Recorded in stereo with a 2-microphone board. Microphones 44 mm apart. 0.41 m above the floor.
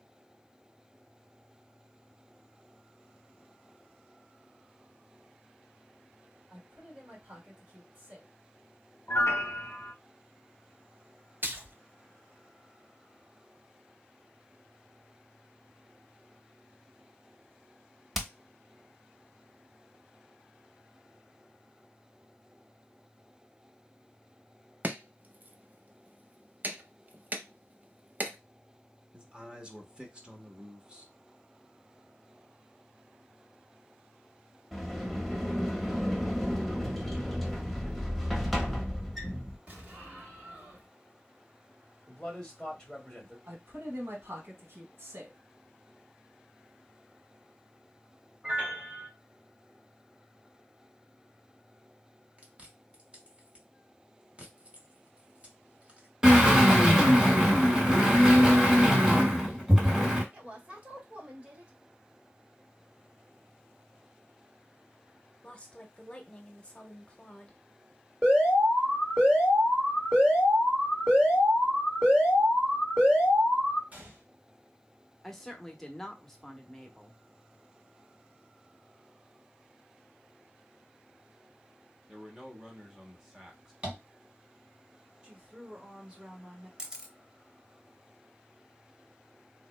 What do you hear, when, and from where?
6.5 s a man speaking: 35° right (ahead or behind), 1.7 m
9.1 s a piano: 80° left, 0.7 m
11.4 s a splash: 45° right (ahead or behind), 0.7 m
18.1 s hammering: centre (ahead or behind), 0.7 m
24.8 s chopping: 40° right (ahead or behind), 0.5 m
29.1 s a man speaking: 20° right (ahead or behind), 0.8 m
34.7 s a sliding door: centre (ahead or behind), 0.7 m
39.7 s an explosion: 35° right (ahead or behind), 1.5 m
42.1 s a man speaking: 10° left (ahead or behind), 1.3 m
43.5 s a man speaking: 60° right (ahead or behind), 1.6 m
48.4 s a piano: 30° right (ahead or behind), 1.6 m
52.4 s chewing: 25° right (ahead or behind), 1.2 m
56.2 s a drill: 15° right (ahead or behind), 1.9 m
60.3 s a woman speaking: 30° right (ahead or behind), 1.2 m
65.4 s a woman speaking: 25° left (ahead or behind), 0.9 m
68.2 s an alarm: 20° right (ahead or behind), 1.5 m
73.9 s a gunshot: 35° right (ahead or behind), 1.4 m
75.2 s a woman speaking: 5° left (ahead or behind), 0.8 m
82.1 s a man speaking: 10° right (ahead or behind), 1.0 m
83.8 s tapping: 30° right (ahead or behind), 2 m
85.2 s a woman speaking: 15° right (ahead or behind), 0.9 m
86.8 s a camera shutter: 15° right (ahead or behind), 0.7 m